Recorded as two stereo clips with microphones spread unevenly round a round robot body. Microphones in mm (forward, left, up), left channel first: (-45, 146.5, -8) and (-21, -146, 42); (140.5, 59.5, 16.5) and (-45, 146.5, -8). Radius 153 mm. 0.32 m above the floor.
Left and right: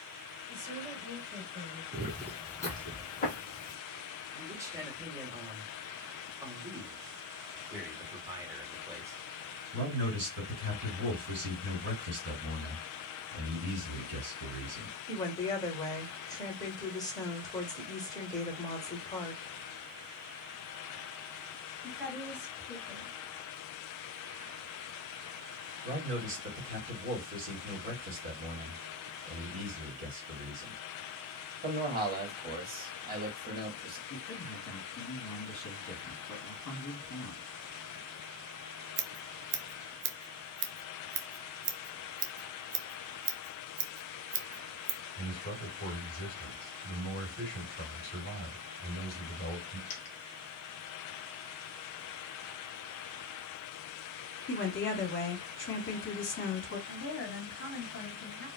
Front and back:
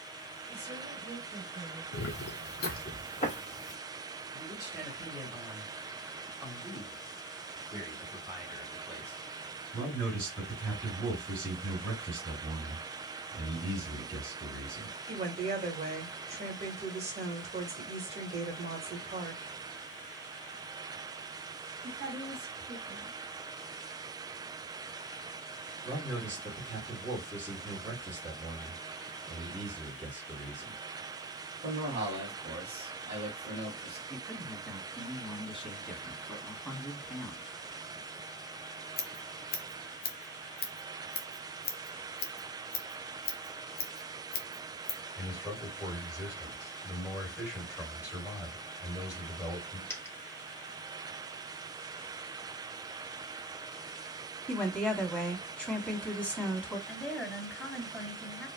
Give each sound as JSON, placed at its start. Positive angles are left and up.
{"t": 0.5, "sound": "a woman speaking", "azimuth_deg": -150, "distance_m": 2.0}
{"t": 1.9, "sound": "footsteps", "azimuth_deg": -25, "distance_m": 0.7}
{"t": 4.3, "sound": "a man speaking", "azimuth_deg": -175, "distance_m": 1.6}
{"t": 9.7, "sound": "a man speaking", "azimuth_deg": -135, "distance_m": 2.5}
{"t": 15.1, "sound": "a woman speaking", "azimuth_deg": 150, "distance_m": 1.3}
{"t": 21.8, "sound": "a woman speaking", "azimuth_deg": -175, "distance_m": 2.5}
{"t": 25.8, "sound": "a man speaking", "azimuth_deg": -130, "distance_m": 2.0}
{"t": 31.6, "sound": "a man speaking", "azimuth_deg": -145, "distance_m": 1.5}
{"t": 34.1, "sound": "a man speaking", "azimuth_deg": 65, "distance_m": 2.0}
{"t": 39.0, "sound": "scissors", "azimuth_deg": -45, "distance_m": 0.5}
{"t": 45.2, "sound": "a man speaking", "azimuth_deg": 50, "distance_m": 2.0}
{"t": 49.9, "sound": "a dropped coin", "azimuth_deg": 55, "distance_m": 1.4}
{"t": 54.5, "sound": "a woman speaking", "azimuth_deg": 65, "distance_m": 2.0}
{"t": 56.9, "sound": "a woman speaking", "azimuth_deg": 60, "distance_m": 2.5}